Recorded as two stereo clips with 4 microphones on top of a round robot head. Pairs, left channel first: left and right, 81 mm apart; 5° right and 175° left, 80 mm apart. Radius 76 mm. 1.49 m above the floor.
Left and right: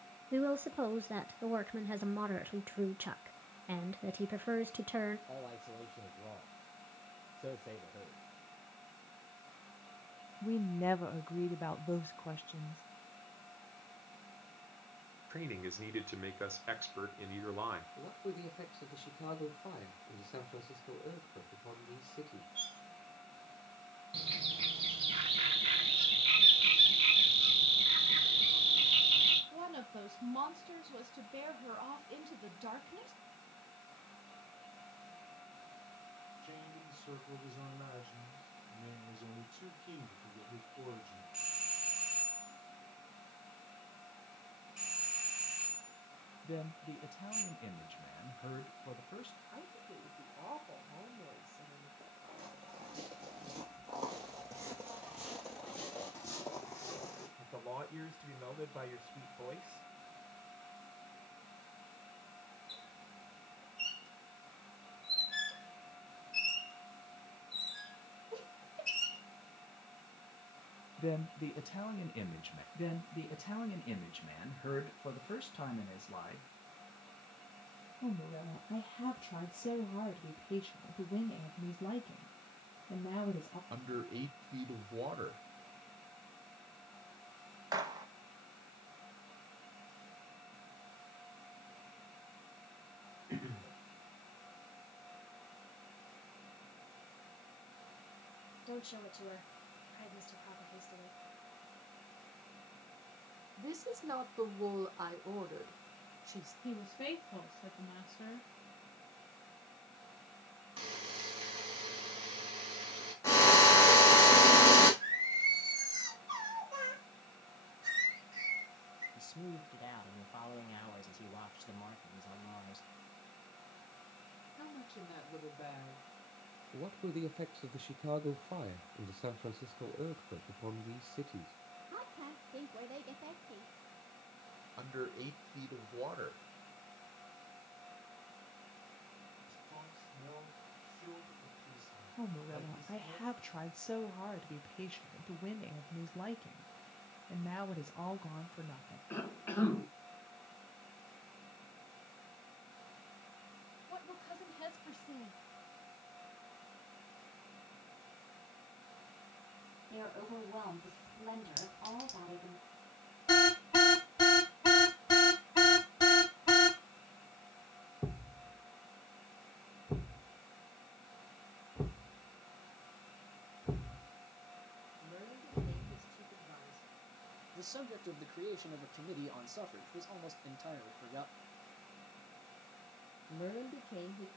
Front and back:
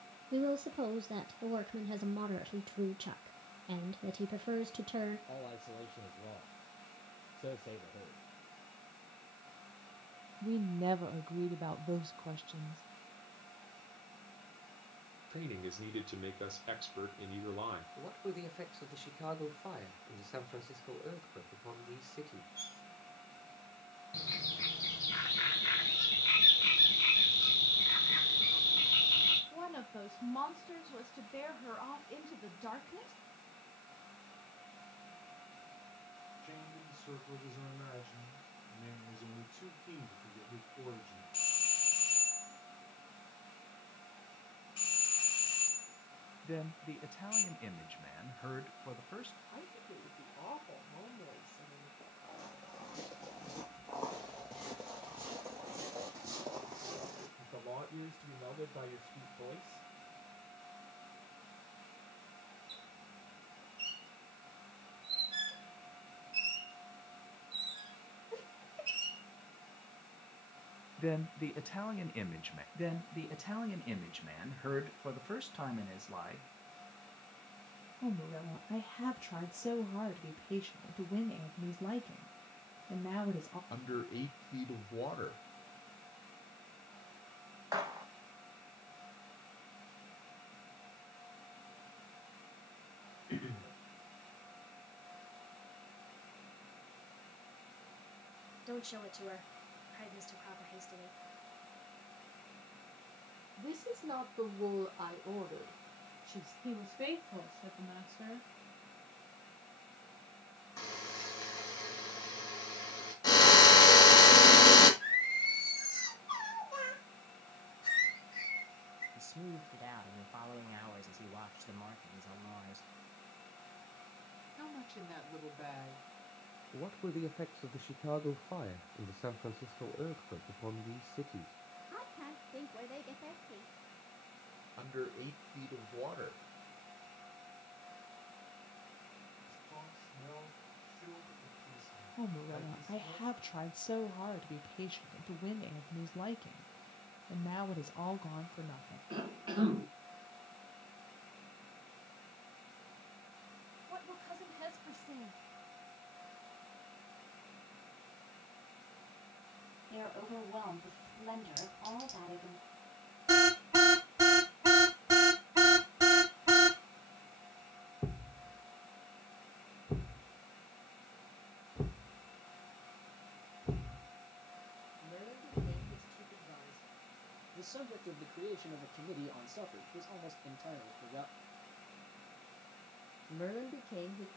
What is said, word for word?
We will suppose that the workman has a moderately true chuck, and that he prefers to turn all isolation is wrong, so say the whole. We never agreed about those questions. Training is needed to make us expert in either line. What were the effects of the Chicago fire and the San Francisco earthquake upon these cities? One of those monsters was to bear her off into the darkness? Chained in the circle of his own imaginings, man is only too keen to forget his origin. Then the Italian image man heard for the first... I think it was the awful homeboy sound. At the law ears to be melted by your sweet voice? Then the Italian image man. Then the Italian image man heard for the first time in his life. Oh, Marilla, I have tried so hard to be patient to win Anthony's liking, and now it is all under eight feet of water. Don't show it to her, cried Mister Crocker hastily. This is not the wool I ordered. She's... He was faithful, said the master. He smoothed it out in the following hours as he watched the markings on Mars. How much in that little bag? What were the effects of the Chicago fire and the San Francisco earthquake upon these cities? I can't think where they get their teeth. Under eight feet of water. Strong smell filled the prison. Oh, Marilla, I have tried so hard to be patient and to win Anthony's liking, and now it has all gone for nothing. What will Cousin Hesper say? They are overwhelmed with splendor of all that is in... Merlin became his chief advisor. The subject of the creation of a committee on suffrage was almost entirely forgotten. Merlin became his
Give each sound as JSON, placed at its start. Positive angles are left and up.
{"t": 0.3, "sound": "a woman speaking", "azimuth_deg": -160, "distance_m": 0.6}
{"t": 5.3, "sound": "a man speaking", "azimuth_deg": -5, "distance_m": 0.6}
{"t": 10.4, "sound": "a woman speaking", "azimuth_deg": 155, "distance_m": 0.6}
{"t": 15.3, "sound": "a man speaking", "azimuth_deg": -150, "distance_m": 1.1}
{"t": 18.0, "sound": "a man speaking", "azimuth_deg": 80, "distance_m": 2.5}
{"t": 22.6, "sound": "cutlery clinking", "azimuth_deg": -70, "distance_m": 2.5}
{"t": 24.1, "sound": "a bird", "azimuth_deg": -70, "distance_m": 0.8}
{"t": 29.5, "sound": "a woman speaking", "azimuth_deg": -85, "distance_m": 1.3}
{"t": 36.4, "sound": "a man speaking", "azimuth_deg": -80, "distance_m": 4.0}
{"t": 41.3, "sound": "a doorbell", "azimuth_deg": -5, "distance_m": 0.7}
{"t": 46.4, "sound": "a man speaking", "azimuth_deg": 70, "distance_m": 1.0}
{"t": 49.5, "sound": "a woman speaking", "azimuth_deg": -30, "distance_m": 2.0}
{"t": 52.0, "sound": "footsteps", "azimuth_deg": -60, "distance_m": 3.5}
{"t": 57.4, "sound": "a man speaking", "azimuth_deg": -165, "distance_m": 1.2}
{"t": 62.7, "sound": "a squeak", "azimuth_deg": 170, "distance_m": 1.5}
{"t": 68.3, "sound": "laughter", "azimuth_deg": -85, "distance_m": 1.8}
{"t": 71.0, "sound": "a man speaking", "azimuth_deg": 70, "distance_m": 1.0}
{"t": 72.8, "sound": "a man speaking", "azimuth_deg": 90, "distance_m": 1.6}
{"t": 78.0, "sound": "a woman speaking", "azimuth_deg": 70, "distance_m": 1.4}
{"t": 83.7, "sound": "a man speaking", "azimuth_deg": -50, "distance_m": 0.9}
{"t": 87.7, "sound": "a gunshot", "azimuth_deg": -120, "distance_m": 0.9}
{"t": 93.3, "sound": "throat clearing", "azimuth_deg": -25, "distance_m": 1.4}
{"t": 98.7, "sound": "a woman speaking", "azimuth_deg": 80, "distance_m": 1.8}
{"t": 103.6, "sound": "a woman speaking", "azimuth_deg": -135, "distance_m": 1.2}
{"t": 106.6, "sound": "a woman speaking", "azimuth_deg": 110, "distance_m": 2.0}
{"t": 110.8, "sound": "a buzzer", "azimuth_deg": -70, "distance_m": 1.8}
{"t": 113.2, "sound": "a drill", "azimuth_deg": 20, "distance_m": 1.3}
{"t": 115.0, "sound": "singing", "azimuth_deg": -40, "distance_m": 3.5}
{"t": 119.2, "sound": "a man speaking", "azimuth_deg": 120, "distance_m": 1.3}
{"t": 124.6, "sound": "a woman speaking", "azimuth_deg": 85, "distance_m": 3.0}
{"t": 126.7, "sound": "a man speaking", "azimuth_deg": -75, "distance_m": 0.5}
{"t": 131.9, "sound": "a woman speaking", "azimuth_deg": -100, "distance_m": 0.6}
{"t": 134.8, "sound": "a man speaking", "azimuth_deg": -130, "distance_m": 1.3}
{"t": 139.5, "sound": "a man speaking", "azimuth_deg": -75, "distance_m": 3.5}
{"t": 142.2, "sound": "a woman speaking", "azimuth_deg": 10, "distance_m": 0.8}
{"t": 149.1, "sound": "a cough", "azimuth_deg": 155, "distance_m": 2.5}
{"t": 153.9, "sound": "a woman speaking", "azimuth_deg": 125, "distance_m": 2.0}
{"t": 159.9, "sound": "a woman speaking", "azimuth_deg": -40, "distance_m": 4.0}
{"t": 161.6, "sound": "a clink", "azimuth_deg": -165, "distance_m": 1.0}
{"t": 163.3, "sound": "an alarm", "azimuth_deg": 125, "distance_m": 3.0}
{"t": 168.0, "sound": "a thud", "azimuth_deg": 15, "distance_m": 1.2}
{"t": 175.0, "sound": "a woman speaking", "azimuth_deg": -45, "distance_m": 3.0}
{"t": 177.6, "sound": "a man speaking", "azimuth_deg": -130, "distance_m": 1.1}
{"t": 183.3, "sound": "a woman speaking", "azimuth_deg": 55, "distance_m": 1.0}